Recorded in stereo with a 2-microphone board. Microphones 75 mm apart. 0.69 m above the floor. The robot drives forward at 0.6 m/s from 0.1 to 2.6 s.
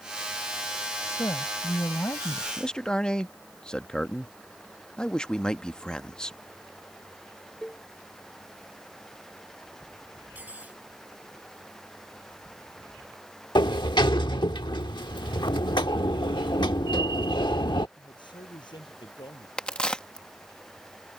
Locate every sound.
1.0 s a woman speaking: 35° left (ahead or behind); by 2.5 s 30° left (ahead or behind)
2.6 s a man speaking: 10° left (ahead or behind)
7.6 s a cowbell: 5° left (ahead or behind)
10.3 s cutlery clinking: 20° right (ahead or behind)
13.6 s a sliding door: 70° left (ahead or behind)
18.0 s a man speaking: 70° left (ahead or behind)
19.6 s a crack: 10° left (ahead or behind)